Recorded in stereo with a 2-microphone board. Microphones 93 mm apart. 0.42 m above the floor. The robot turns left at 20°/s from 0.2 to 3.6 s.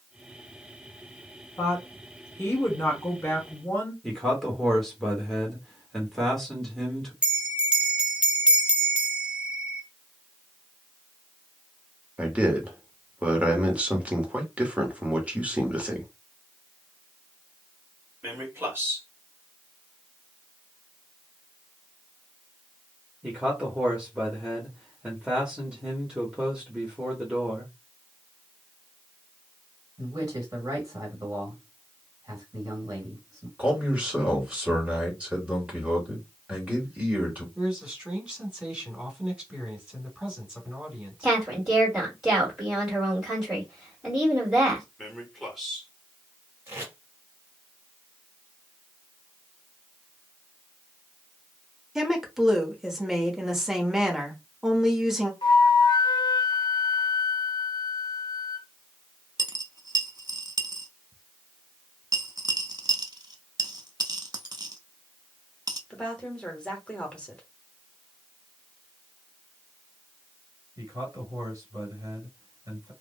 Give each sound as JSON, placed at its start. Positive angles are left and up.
{"t": 1.6, "sound": "a woman speaking", "azimuth_deg": 85, "distance_m": 1.4}
{"t": 4.0, "sound": "a man speaking", "side_deg": 5, "distance_m": 1.1}
{"t": 7.2, "sound": "a bell", "side_deg": -10, "distance_m": 0.7}
{"t": 12.2, "sound": "a man speaking", "side_deg": -15, "distance_m": 0.9}
{"t": 18.2, "sound": "a man speaking", "side_deg": -25, "distance_m": 1.5}
{"t": 23.2, "sound": "a man speaking", "side_deg": -10, "distance_m": 0.9}
{"t": 30.0, "sound": "a man speaking", "side_deg": -40, "distance_m": 1.9}
{"t": 33.6, "sound": "a man speaking", "side_deg": -15, "distance_m": 1.8}
{"t": 37.5, "sound": "a man speaking", "side_deg": -10, "distance_m": 2.0}
{"t": 41.2, "sound": "a woman speaking", "side_deg": -5, "distance_m": 1.5}
{"t": 45.0, "sound": "a man speaking", "side_deg": 0, "distance_m": 1.1}
{"t": 46.7, "sound": "tape being pulled", "side_deg": -25, "distance_m": 1.5}
{"t": 52.0, "sound": "a woman speaking", "side_deg": -5, "distance_m": 0.9}
{"t": 55.4, "sound": "a flute", "side_deg": 50, "distance_m": 0.6}
{"t": 59.4, "sound": "a dropped coin", "side_deg": -50, "distance_m": 0.5}
{"t": 65.9, "sound": "a woman speaking", "side_deg": 10, "distance_m": 1.1}
{"t": 70.8, "sound": "a man speaking", "side_deg": -40, "distance_m": 2.0}